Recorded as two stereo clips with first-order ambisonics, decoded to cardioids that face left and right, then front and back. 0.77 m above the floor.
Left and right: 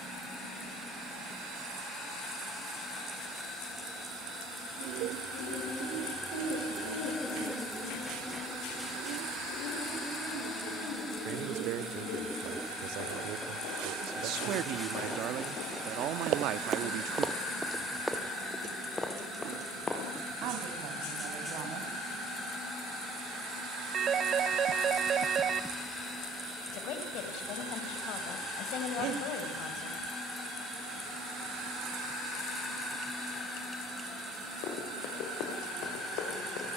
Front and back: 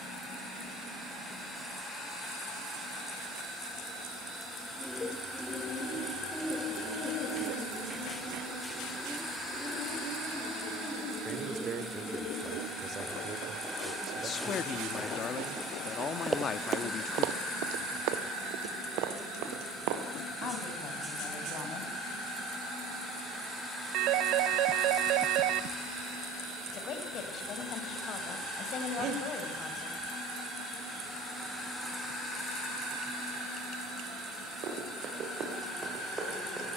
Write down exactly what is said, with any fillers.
I swear to you, my darling, that all my life I will be true. It's a great gift. She doesn't come to Chicago and sing in the auditorium concert.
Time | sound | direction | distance
5.0 | a cowbell | 70° right | 1.6 m
11.2 | a man speaking | 115° right | 2.5 m
14.2 | a man speaking | 55° right | 1.2 m
16.3 | running footsteps | 100° right | 1.0 m
20.4 | a woman speaking | 55° right | 4.5 m
23.9 | a phone ringing | 150° right | 1.1 m
26.7 | a woman speaking | 55° left | 4 m
29.0 | breathing | 130° right | 3 m
34.6 | running footsteps | 130° left | 6.5 m